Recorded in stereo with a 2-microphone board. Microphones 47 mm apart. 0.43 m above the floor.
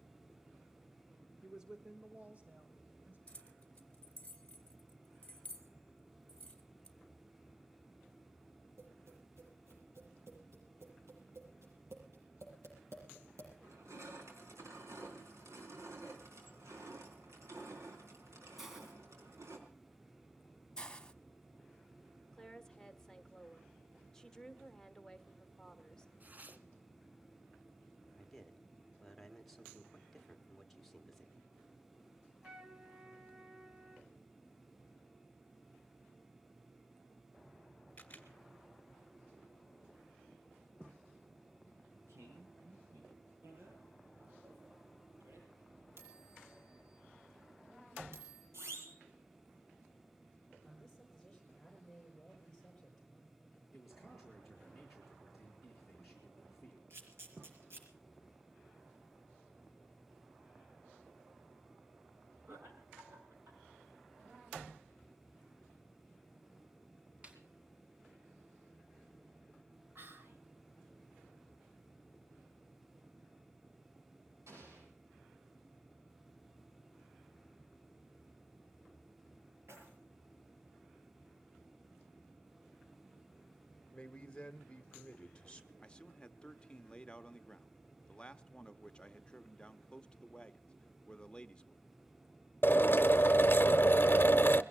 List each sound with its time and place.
1.4 s a woman speaking: 5° right (ahead or behind), 1.0 m; by 3.2 s 40° right (ahead or behind), 2.5 m
3.3 s keys jangling: 25° left (ahead or behind), 2.0 m
8.8 s tapping: 80° right, 7 m
13.6 s crushing: 80° right, 4 m
18.6 s a hiss: 5° right (ahead or behind), 3.5 m
20.8 s a hiss: 20° left (ahead or behind), 0.7 m
22.3 s a woman speaking: 10° left (ahead or behind), 1.3 m
26.2 s tearing paper: 35° right (ahead or behind), 1.0 m
28.2 s a man speaking: 5° left (ahead or behind), 1.4 m
32.4 s a flute: 15° right (ahead or behind), 1.0 m
38.0 s a camera shutter: 30° left (ahead or behind), 2 m
42.0 s a man speaking: 75° right (ahead or behind), 7.5 m
43.4 s a bicycle bell: 60° right (ahead or behind), 8 m
48.5 s a siren: 75° right (ahead or behind), 5.5 m
50.6 s a man speaking: 5° left (ahead or behind), 9 m
53.7 s a man speaking: 5° right (ahead or behind), 7.5 m
56.9 s a camera shutter: 60° right (ahead or behind), 5.5 m
62.5 s laughter: 60° right (ahead or behind), 5 m
67.2 s a snare drum: 30° right (ahead or behind), 2.5 m
70.0 s whispering: 50° right (ahead or behind), 2.5 m
74.5 s an explosion: 85° right, 9.5 m
79.7 s keys jangling: 65° right (ahead or behind), 8 m
83.9 s a man speaking: 25° left (ahead or behind), 1.5 m
85.8 s a man speaking: 20° left (ahead or behind), 0.8 m
92.6 s a drill: 45° left (ahead or behind), 0.7 m